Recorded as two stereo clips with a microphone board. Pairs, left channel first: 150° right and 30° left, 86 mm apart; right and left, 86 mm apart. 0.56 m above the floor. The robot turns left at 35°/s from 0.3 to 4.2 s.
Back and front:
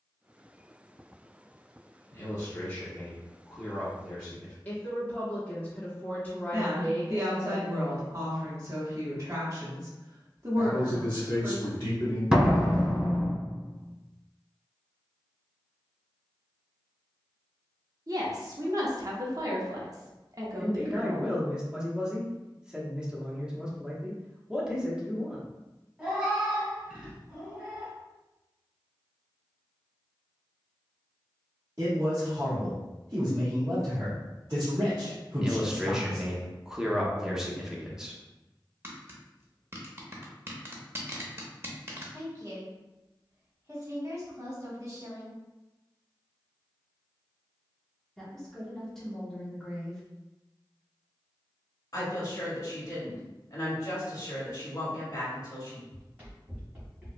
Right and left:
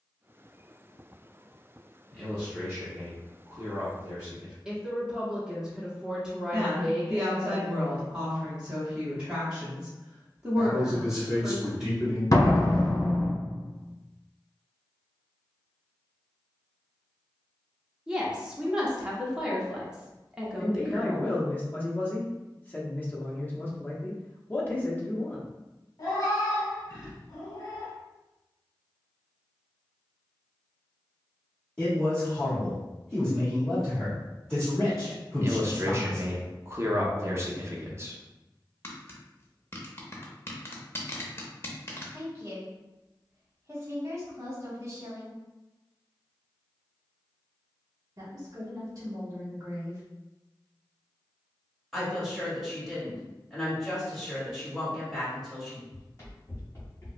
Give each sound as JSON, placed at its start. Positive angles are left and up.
{"t": 2.1, "sound": "a man speaking", "azimuth_deg": -155, "distance_m": 1.5}
{"t": 4.7, "sound": "a woman speaking", "azimuth_deg": 165, "distance_m": 1.4}
{"t": 6.5, "sound": "a woman speaking", "azimuth_deg": 20, "distance_m": 1.0}
{"t": 10.6, "sound": "a man speaking", "azimuth_deg": 170, "distance_m": 1.5}
{"t": 12.3, "sound": "a door slam", "azimuth_deg": -50, "distance_m": 1.6}
{"t": 18.1, "sound": "a woman speaking", "azimuth_deg": 15, "distance_m": 0.8}
{"t": 20.6, "sound": "a man speaking", "azimuth_deg": -45, "distance_m": 0.9}
{"t": 26.0, "sound": "a cat meowing", "azimuth_deg": -45, "distance_m": 1.3}
{"t": 31.8, "sound": "a man speaking", "azimuth_deg": -10, "distance_m": 1.5}
{"t": 35.4, "sound": "a man speaking", "azimuth_deg": 110, "distance_m": 0.7}
{"t": 38.8, "sound": "tapping", "azimuth_deg": -30, "distance_m": 0.7}
{"t": 42.1, "sound": "a woman speaking", "azimuth_deg": 60, "distance_m": 1.3}
{"t": 48.2, "sound": "a woman speaking", "azimuth_deg": 125, "distance_m": 1.6}
{"t": 51.9, "sound": "a woman speaking", "azimuth_deg": 175, "distance_m": 1.8}
{"t": 55.9, "sound": "running footsteps", "azimuth_deg": -35, "distance_m": 1.8}